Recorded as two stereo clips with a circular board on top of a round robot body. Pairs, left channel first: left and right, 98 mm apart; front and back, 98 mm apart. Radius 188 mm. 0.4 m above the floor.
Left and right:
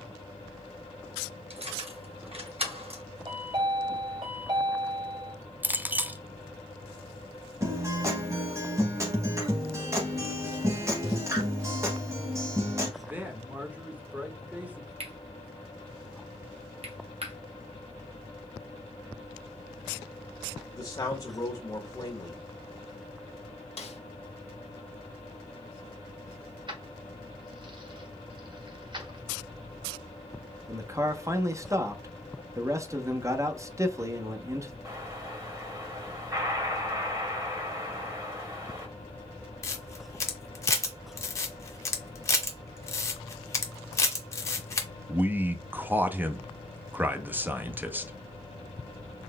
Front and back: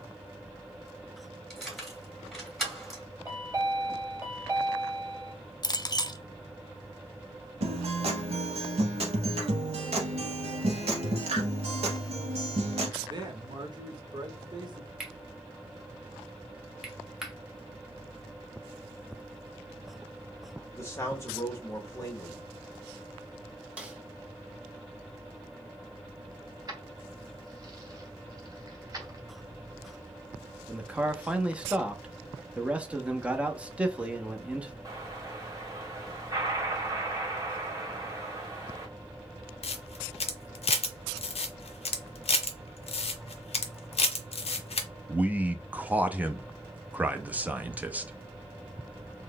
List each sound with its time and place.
1.5 s keys jangling: 90° right, 2.5 m
3.2 s a chime: 125° right, 2 m
5.6 s a clink: 25° right, 0.6 m
7.6 s a guitar: 155° right, 0.5 m
13.0 s a man speaking: 160° right, 1.3 m
15.0 s cutlery clinking: 95° right, 1.3 m
20.8 s a man speaking: 50° left, 1.3 m
23.8 s a snare drum: 100° left, 0.9 m
26.7 s keys jangling: 130° right, 1.5 m
30.7 s a man speaking: 110° right, 0.9 m
34.9 s an explosion: 135° right, 2.0 m
39.6 s a camera shutter: 25° left, 0.6 m
45.1 s a man speaking: 130° right, 0.9 m